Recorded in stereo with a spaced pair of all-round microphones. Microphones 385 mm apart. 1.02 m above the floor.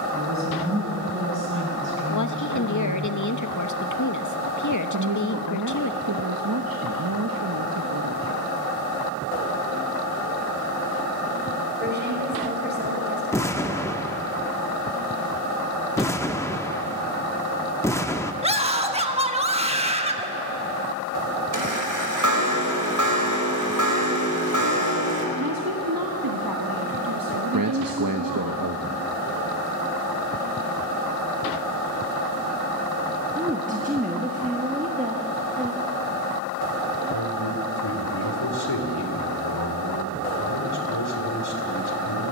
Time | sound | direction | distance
0.1 | a woman speaking | 35° right (ahead or behind) | 10 m
2.1 | a woman speaking | 50° left (ahead or behind) | 1.0 m
4.9 | a woman speaking | 65° right (ahead or behind) | 1.1 m
11.8 | a woman speaking | 25° right (ahead or behind) | 5 m
13.3 | an explosion | 10° left (ahead or behind) | 0.8 m
18.4 | a scream | 15° right (ahead or behind) | 1.3 m
21.5 | a chime | 50° right (ahead or behind) | 3.5 m
25.4 | a woman speaking | 65° right (ahead or behind) | 1.7 m
27.5 | a man speaking | 60° right (ahead or behind) | 0.9 m
33.4 | a woman speaking | 20° right (ahead or behind) | 1.6 m
37.1 | a man speaking | 80° left | 3 m